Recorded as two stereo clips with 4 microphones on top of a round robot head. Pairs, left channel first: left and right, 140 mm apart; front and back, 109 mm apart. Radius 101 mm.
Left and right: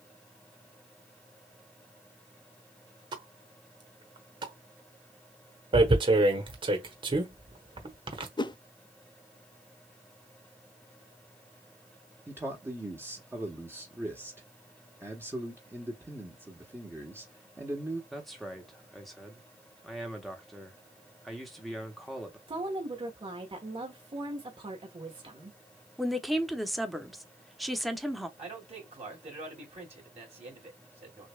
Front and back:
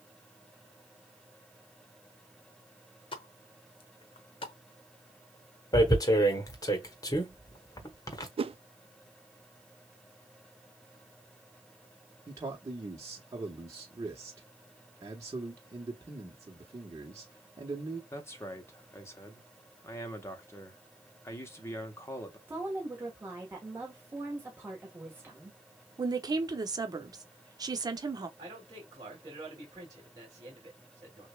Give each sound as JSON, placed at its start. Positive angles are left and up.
{"t": 3.1, "sound": "a pop", "azimuth_deg": -35, "distance_m": 0.9}
{"t": 5.7, "sound": "tearing paper", "azimuth_deg": -45, "distance_m": 1.0}
{"t": 8.4, "sound": "a whoosh", "azimuth_deg": 150, "distance_m": 0.5}
{"t": 12.3, "sound": "a man speaking", "azimuth_deg": -150, "distance_m": 1.2}
{"t": 18.1, "sound": "a man speaking", "azimuth_deg": 0, "distance_m": 1.0}
{"t": 22.5, "sound": "a woman speaking", "azimuth_deg": -120, "distance_m": 1.3}
{"t": 26.0, "sound": "a woman speaking", "azimuth_deg": 180, "distance_m": 1.0}
{"t": 28.4, "sound": "a man speaking", "azimuth_deg": -125, "distance_m": 2.5}